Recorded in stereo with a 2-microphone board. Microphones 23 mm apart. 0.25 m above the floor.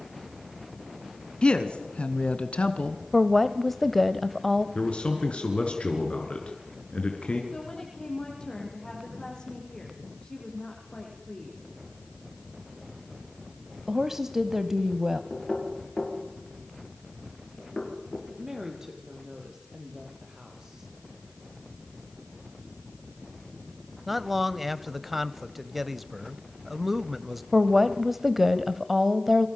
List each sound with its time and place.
1.4 s a woman speaking: 50° left (ahead or behind), 2.5 m; by 3.0 s 70° left (ahead or behind), 2.5 m
3.1 s a woman speaking: 10° left (ahead or behind), 1.0 m
4.8 s a man speaking: 60° left (ahead or behind), 4 m
7.5 s a woman speaking: 30° left (ahead or behind), 9.5 m
13.9 s a woman speaking: 20° right (ahead or behind), 1.2 m
15.3 s knocking: 35° left (ahead or behind), 5 m
18.3 s a woman speaking: 25° right (ahead or behind), 6.5 m
24.1 s a man speaking: 5° right (ahead or behind), 1.1 m
27.5 s a woman speaking: 5° right (ahead or behind), 1.2 m